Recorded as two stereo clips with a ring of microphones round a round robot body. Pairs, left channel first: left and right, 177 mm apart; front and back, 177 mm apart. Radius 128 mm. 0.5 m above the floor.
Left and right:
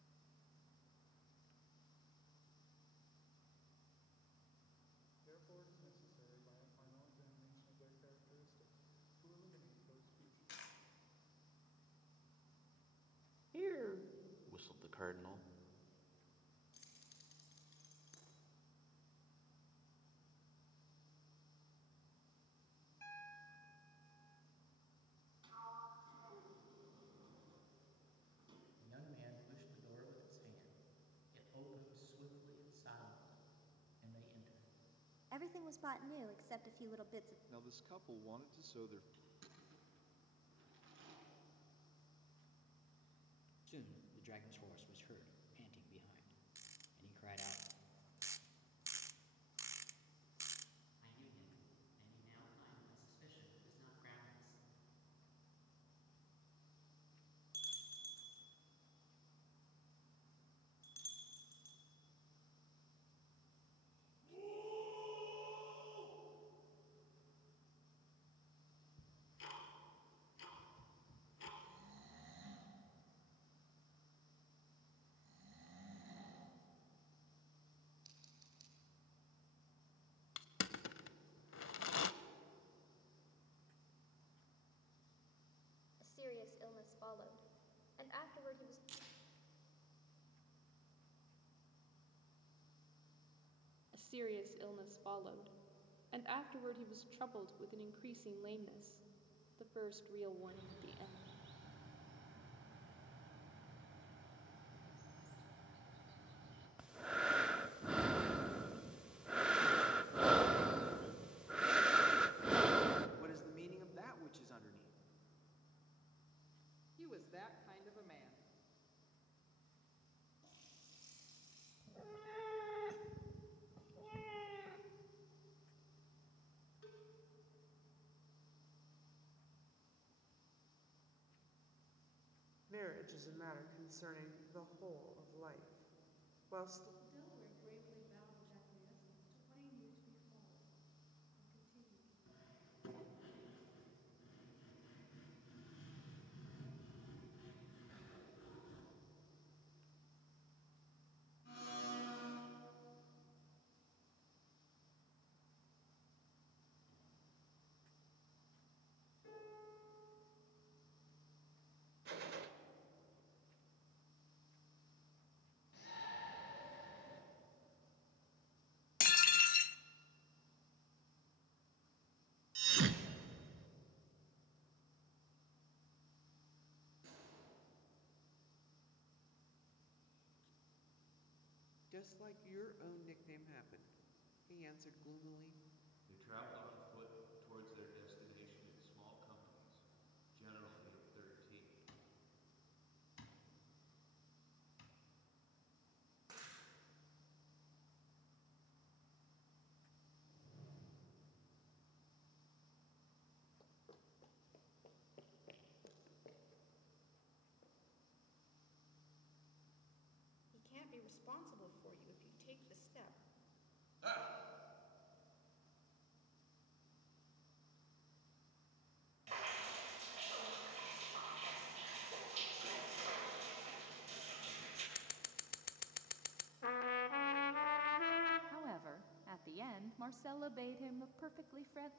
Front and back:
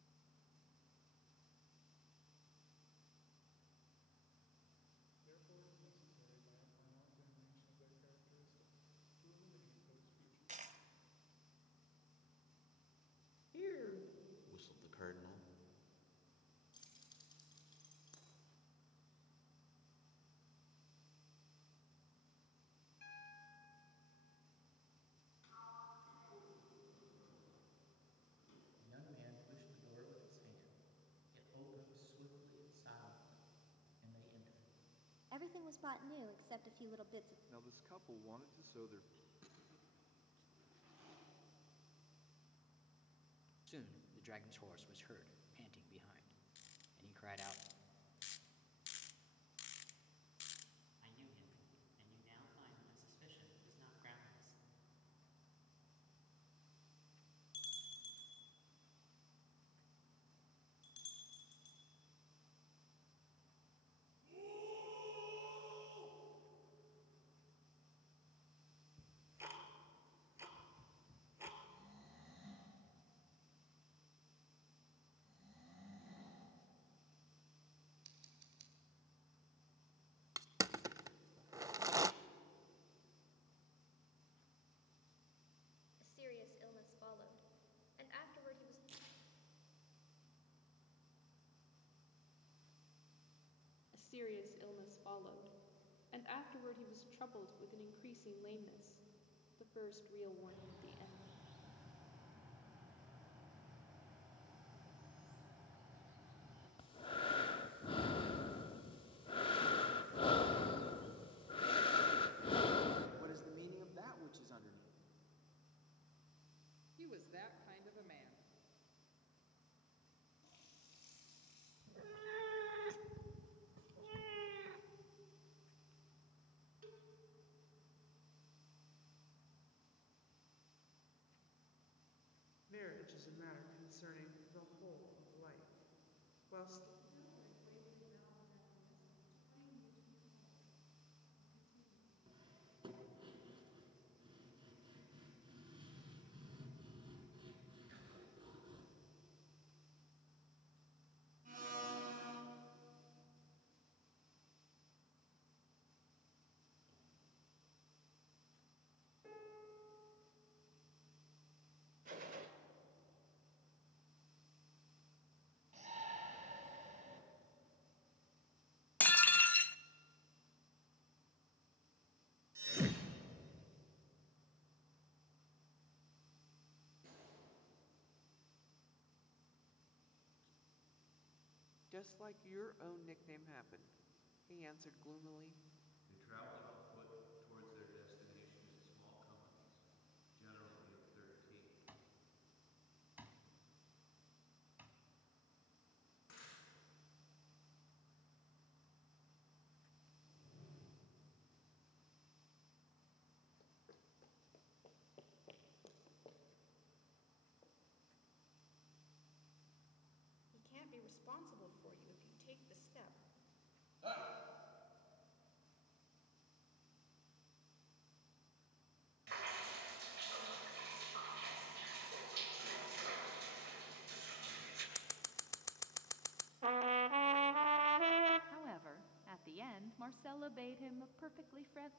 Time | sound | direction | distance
5.2 | a man speaking | 20° left | 2.5 m
10.5 | a dropped coin | 130° left | 1.4 m
13.5 | a man speaking | 10° right | 1.4 m
16.7 | keys jangling | 65° left | 5 m
23.0 | a piano | 15° left | 2.5 m
25.4 | a sliding door | 25° right | 4.5 m
28.8 | a man speaking | 135° right | 3 m
35.3 | a woman speaking | 140° right | 0.8 m
37.5 | a man speaking | 110° right | 0.7 m
39.1 | crushing | 100° right | 6.5 m
43.7 | a man speaking | 90° left | 1.5 m
46.5 | a rattle | 15° right | 0.7 m
51.0 | a man speaking | 135° left | 5.5 m
57.5 | a bell | 15° left | 6 m
64.2 | a scream | 160° left | 5.5 m
69.0 | ticking | 105° left | 3 m
71.6 | snoring | 90° right | 5 m
78.0 | scissors | 160° right | 2.5 m
80.4 | crushing | 105° left | 0.6 m
86.0 | a woman speaking | 20° left | 1.9 m
88.9 | a camera shutter | 110° right | 5 m
93.9 | a woman speaking | 45° right | 1.3 m
100.4 | a bird | 100° right | 3.5 m
106.8 | breathing | 10° right | 1.2 m
113.2 | a man speaking | 175° left | 1.4 m
117.0 | a woman speaking | straight behind | 1.2 m
120.4 | a running tap | 25° left | 9.5 m
121.8 | a cat meowing | straight behind | 0.9 m
126.8 | a cowbell | 140° left | 4.5 m
132.7 | a woman speaking | 20° right | 2 m
137.0 | a woman speaking | 5° right | 8 m
142.3 | cutlery clinking | 115° left | 4 m
147.9 | whispering | 165° left | 3.5 m
151.4 | a blender | 140° left | 5.5 m
156.9 | a cupboard door | 120° left | 8.5 m
159.2 | a piano | 95° left | 9 m
162.1 | a gunshot | 125° right | 1.0 m
165.7 | a shout | 130° left | 4.5 m
169.0 | dishes clattering | 80° left | 0.5 m
172.6 | a thud | 100° right | 1.1 m
177.0 | a gunshot | 120° right | 5.5 m
181.9 | a woman speaking | 85° left | 1.0 m
186.1 | a man speaking | 30° right | 5.5 m
191.9 | an alarm clock | 100° left | 2 m
196.3 | breaking glass | 20° right | 9 m
200.2 | a whoosh | 45° left | 8 m
203.6 | running footsteps | 25° left | 1.5 m
210.5 | a woman speaking | 45° left | 1.9 m
214.0 | a shout | 110° right | 4 m
219.3 | dripping | 150° right | 3 m
224.9 | scissors | 70° left | 0.8 m
226.6 | a trumpet | 130° left | 0.7 m
228.5 | a woman speaking | 115° right | 0.6 m